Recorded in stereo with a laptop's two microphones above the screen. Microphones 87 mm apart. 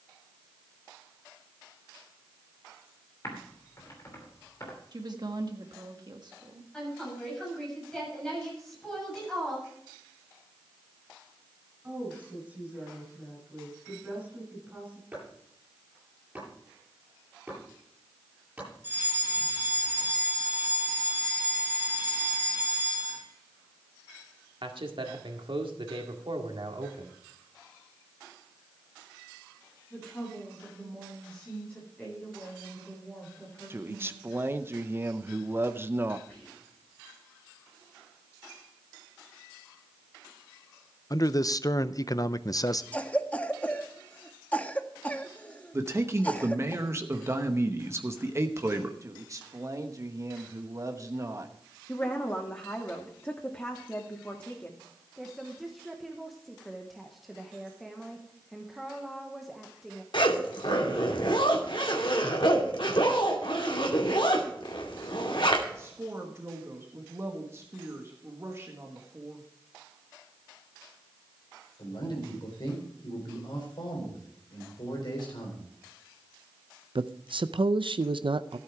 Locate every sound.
3.2 s typing on a keyboard: 35° left (ahead or behind), 2.5 m
4.9 s a woman speaking: 55° right (ahead or behind), 1.5 m
6.7 s a woman speaking: 5° left (ahead or behind), 7 m
11.8 s a woman speaking: 15° right (ahead or behind), 9 m
15.1 s chopping: 15° right (ahead or behind), 8 m
18.8 s a fire alarm: 20° right (ahead or behind), 8 m
24.6 s a man speaking: 80° right, 2 m
29.9 s a woman speaking: 15° left (ahead or behind), 8.5 m
33.7 s a man speaking: 30° right (ahead or behind), 0.6 m
36.3 s whispering: 10° left (ahead or behind), 5.5 m
41.1 s a man speaking: 45° left (ahead or behind), 0.5 m
42.9 s a cough: 15° left (ahead or behind), 1.6 m
45.7 s a man speaking: 30° right (ahead or behind), 0.9 m
49.0 s a man speaking: 40° right (ahead or behind), 1.1 m
51.9 s a woman speaking: 25° left (ahead or behind), 1.6 m
55.2 s a woman speaking: centre (ahead or behind), 1.0 m
60.1 s a zipper: 70° left (ahead or behind), 2.5 m
65.7 s a woman speaking: 30° right (ahead or behind), 1.4 m
71.8 s a man speaking: 60° left (ahead or behind), 4 m
77.0 s a man speaking: 75° right (ahead or behind), 0.5 m